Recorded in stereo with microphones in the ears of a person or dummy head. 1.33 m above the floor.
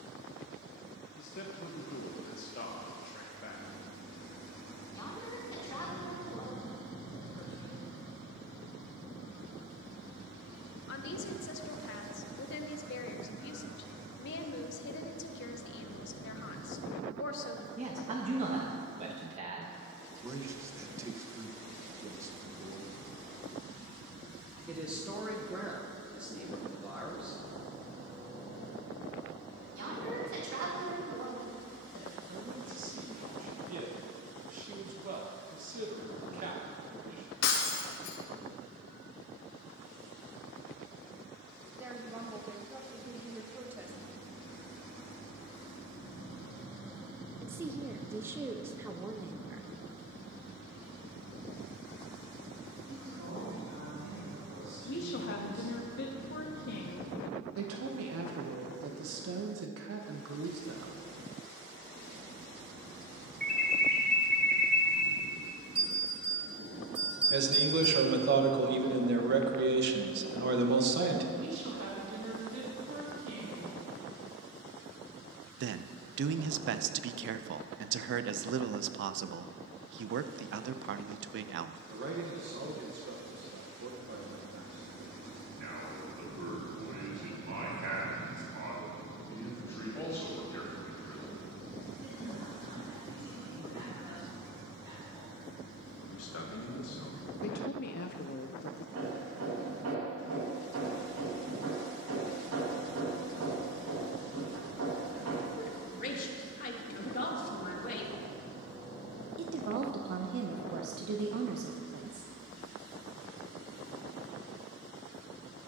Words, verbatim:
He stepped through the door and stopped and shrank back. On these ancestral paths, within these barriers of usage, man moves hidden and secures the animals in their haunts. Or so. Yes, how did you know that? Questioned Tad. Branches that take fruit against the door. It is storied ground, this neighborhood of ours. Yonder is a traveler woman. I went to see how she did. She was but considered a captain. There's rumbled and probably hear protesting. See here, these shoes, how worn they were. We shall have dinner fit for a king. They told me afterward that the stones had cut and bruised them. As the English are methodical even in their recreations and are the most scientific. We shall have dinner fit for a king. Then, doing his best to be careful and to hurt as little as possible, he worked the other part of the twig out. The writing of the solid instructions worked by the nurse. Now the bird is in my hands, Father. The infantry also were carefully drilled. You're studying in the summer. They told me afterward that to do the honors of the place.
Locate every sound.
1.2 s a man speaking: 50° left (ahead or behind), 1.2 m
4.9 s a woman speaking: 20° left (ahead or behind), 2.5 m
10.9 s a woman speaking: 65° left (ahead or behind), 1.0 m
17.8 s a man speaking: 35° right (ahead or behind), 1.7 m
20.2 s a man speaking: 20° right (ahead or behind), 1.2 m
24.7 s a man speaking: 10° right (ahead or behind), 1.0 m
29.7 s a woman speaking: 65° right (ahead or behind), 3 m
32.3 s a man speaking: 40° right (ahead or behind), 1.4 m
37.4 s breaking glass: 65° left (ahead or behind), 1.1 m
41.8 s a woman speaking: 15° right (ahead or behind), 1.2 m
47.4 s a woman speaking: 15° right (ahead or behind), 0.5 m
52.9 s a woman speaking: 70° right (ahead or behind), 4.5 m
54.9 s a woman speaking: 60° left (ahead or behind), 0.7 m
57.5 s a woman speaking: 85° right, 1.0 m
63.4 s an alarm: centre (ahead or behind), 3.5 m
65.8 s a bell: 10° right (ahead or behind), 4 m
67.3 s a man speaking: 70° right (ahead or behind), 1.3 m
71.3 s a woman speaking: 85° right, 2.5 m
75.6 s a man speaking: 70° right (ahead or behind), 0.6 m
81.9 s a man speaking: 55° right (ahead or behind), 1.1 m
85.5 s a man speaking: 60° right (ahead or behind), 3 m
89.3 s a man speaking: 20° left (ahead or behind), 2.5 m
92.0 s a man speaking: 20° right (ahead or behind), 3 m
96.0 s a man speaking: 85° left, 0.8 m
97.4 s a woman speaking: 55° left (ahead or behind), 0.6 m
99.0 s hammering: 75° right (ahead or behind), 1.8 m
105.6 s a woman speaking: 45° left (ahead or behind), 2 m
109.4 s a woman speaking: 65° right (ahead or behind), 0.7 m